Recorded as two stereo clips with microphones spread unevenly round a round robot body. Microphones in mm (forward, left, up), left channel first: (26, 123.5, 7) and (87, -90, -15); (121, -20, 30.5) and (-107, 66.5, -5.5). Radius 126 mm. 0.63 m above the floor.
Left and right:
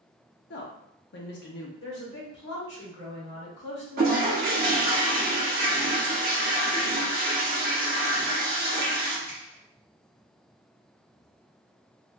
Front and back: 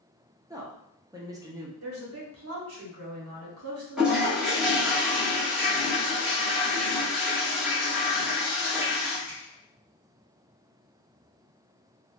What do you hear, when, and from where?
0.5 s a woman speaking: 100° left, 0.7 m
1.8 s a woman speaking: 150° left, 1.1 m
4.0 s a toilet flushing: 120° right, 0.7 m
9.3 s a finger snap: 105° left, 1.9 m